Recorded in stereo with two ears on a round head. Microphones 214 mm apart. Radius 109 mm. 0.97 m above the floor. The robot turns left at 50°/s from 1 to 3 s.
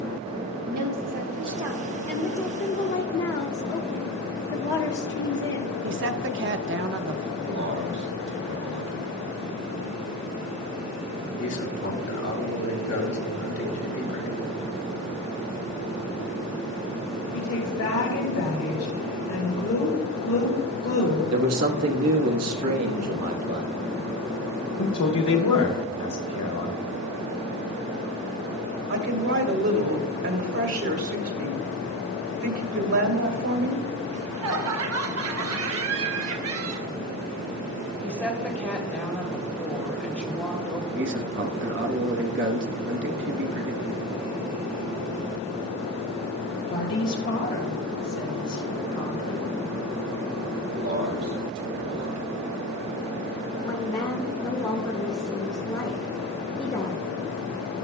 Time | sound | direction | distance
0.6 | a woman speaking | 135° right | 0.8 m
5.8 | a woman speaking | 50° right (ahead or behind) | 0.7 m
7.4 | a man speaking | 85° right | 3 m
11.4 | a man speaking | 70° left (ahead or behind) | 3.5 m
17.3 | a woman speaking | 60° left (ahead or behind) | 2.5 m
21.3 | a man speaking | 70° right (ahead or behind) | 1.3 m
24.8 | a man speaking | 70° left (ahead or behind) | 1.1 m
28.9 | a woman speaking | 65° right (ahead or behind) | 1.9 m
34.1 | laughter | 65° right (ahead or behind) | 1.3 m
38.0 | a woman speaking | 5° left (ahead or behind) | 3 m
41.0 | a man speaking | 50° right (ahead or behind) | 1.2 m
46.7 | a woman speaking | 50° left (ahead or behind) | 3.5 m
50.7 | a man speaking | 55° right (ahead or behind) | 3 m
53.6 | a woman speaking | 20° left (ahead or behind) | 3 m